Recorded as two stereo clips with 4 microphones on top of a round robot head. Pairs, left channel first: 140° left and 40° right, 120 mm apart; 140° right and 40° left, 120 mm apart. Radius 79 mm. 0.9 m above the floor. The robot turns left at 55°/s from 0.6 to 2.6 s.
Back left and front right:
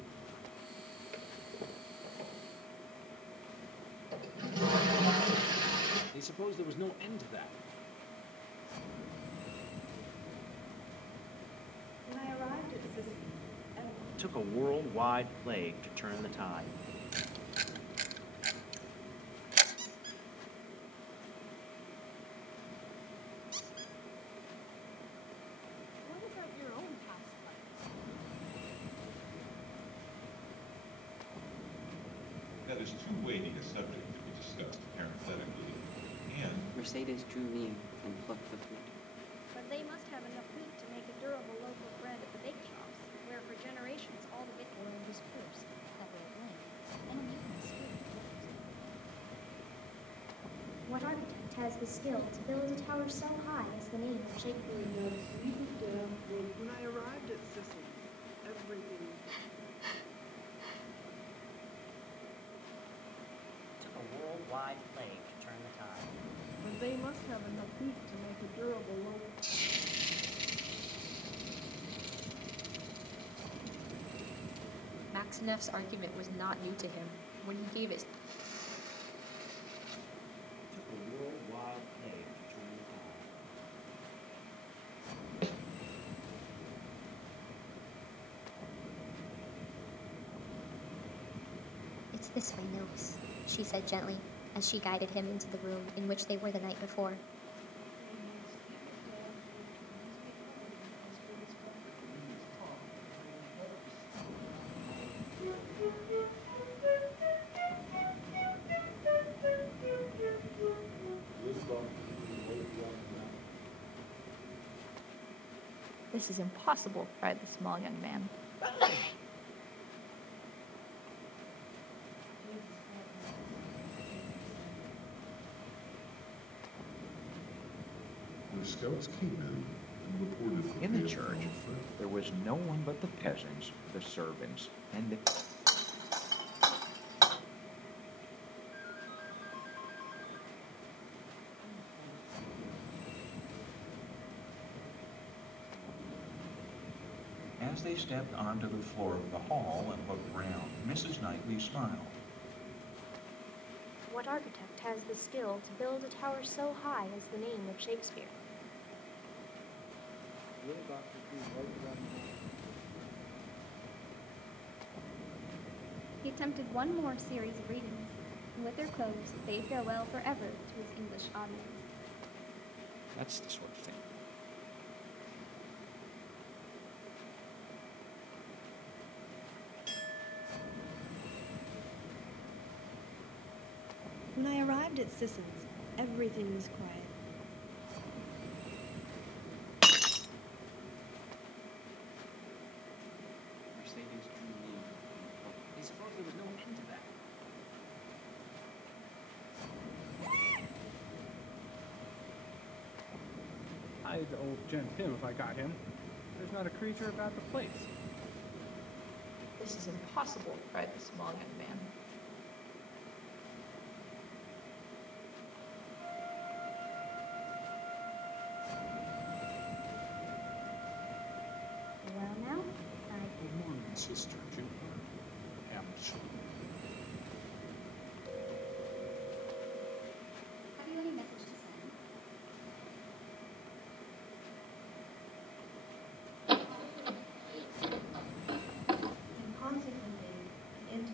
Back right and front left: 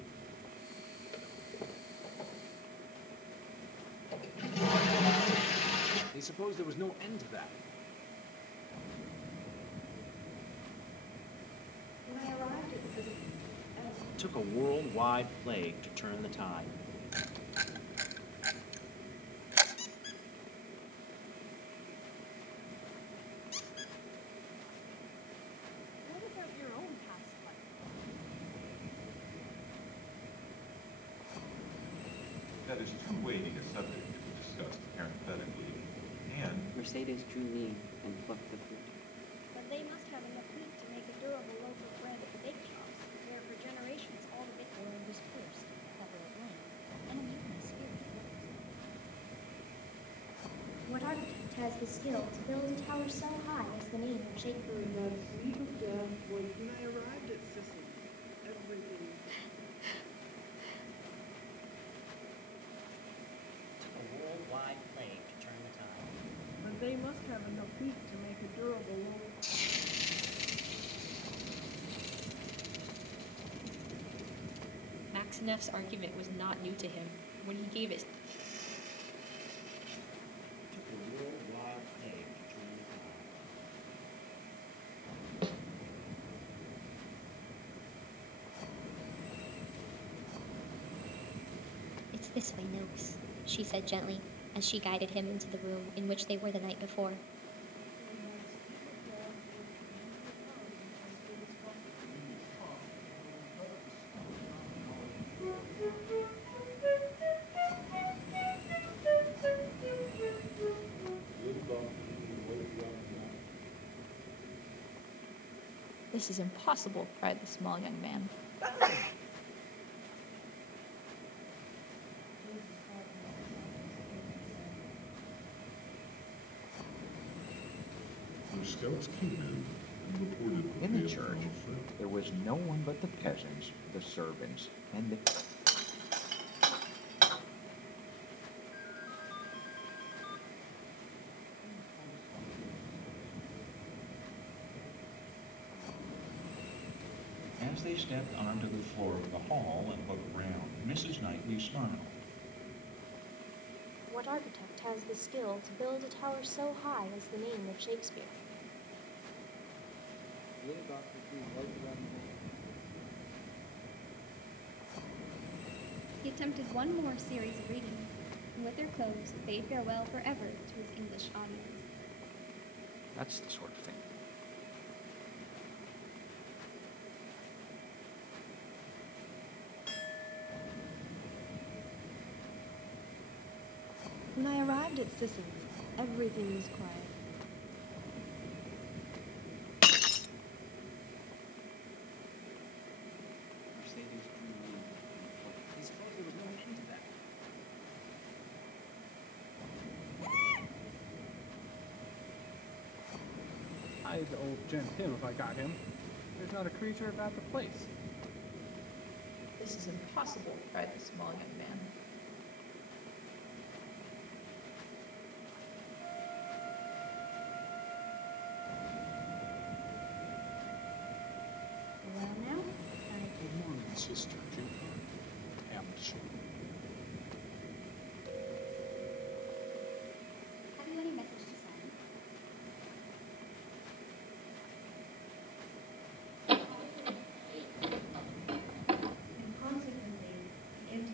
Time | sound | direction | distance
1.1 | a toilet flushing | 20° right | 3 m
6.1 | a man speaking | 165° left | 0.8 m
12.1 | a woman speaking | 120° right | 6 m
14.1 | a man speaking | 115° right | 1.3 m
17.1 | a camera shutter | 30° right | 1.1 m
19.8 | a squeak | 95° right | 1.5 m
26.1 | a woman speaking | 170° right | 1.4 m
32.7 | a man speaking | 65° right | 5 m
36.7 | a man speaking | 130° right | 2.5 m
39.5 | a woman speaking | 140° right | 1.4 m
44.8 | a woman speaking | 85° left | 0.8 m
50.9 | a woman speaking | 110° right | 6 m
54.7 | a woman speaking | 30° right | 3.5 m
56.6 | a woman speaking | 35° left | 3 m
59.2 | breathing | 10° left | 9 m
63.7 | a man speaking | 30° left | 2.5 m
66.6 | a woman speaking | 155° right | 1.2 m
69.4 | frying | 95° right | 7 m
75.1 | a woman speaking | 20° left | 1.3 m
78.1 | tearing paper | 15° left | 3.5 m
80.6 | a man speaking | 25° left | 8 m
85.4 | a snare drum | 5° right | 0.9 m
92.1 | a woman speaking | 75° left | 0.9 m
98.0 | a woman speaking | 30° right | 4 m
101.8 | a man speaking | 105° right | 6.5 m
105.4 | a flute | 55° right | 6.5 m
111.3 | a man speaking | straight ahead | 5 m
116.1 | a woman speaking | 115° right | 0.6 m
118.6 | a sneeze | 100° left | 0.7 m
122.4 | a woman speaking | 40° right | 5 m
128.5 | a man speaking | 160° right | 5 m
130.8 | a man speaking | 140° right | 0.9 m
135.3 | breaking glass | 20° left | 2 m
138.7 | a ringtone | 150° right | 3 m
141.6 | a man speaking | 95° right | 5.5 m
147.6 | a man speaking | 25° left | 3 m
154.1 | a woman speaking | 65° left | 1.0 m
160.6 | a man speaking | 110° right | 1.9 m
166.2 | a woman speaking | 30° left | 1.1 m
173.1 | a man speaking | 35° right | 1.0 m
179.9 | a clink | 60° right | 2 m
184.4 | a woman speaking | 10° right | 0.8 m
189.8 | breaking glass | 130° right | 0.8 m
193.7 | a man speaking | 125° right | 2.0 m
195.8 | a man speaking | 125° right | 2.0 m
200.2 | a baby crying | 95° right | 0.9 m
204.0 | a man speaking | 170° right | 0.8 m
209.6 | a woman speaking | 140° right | 3.5 m
216.0 | a flute | 10° right | 6.5 m
222.0 | a woman speaking | 20° left | 2 m
223.4 | a man speaking | 170° right | 1.2 m
228.2 | a phone ringing | straight ahead | 5.5 m
230.8 | a woman speaking | 90° right | 2.5 m
236.5 | a door slam | 5° left | 1.1 m
239.4 | a woman speaking | 10° left | 8 m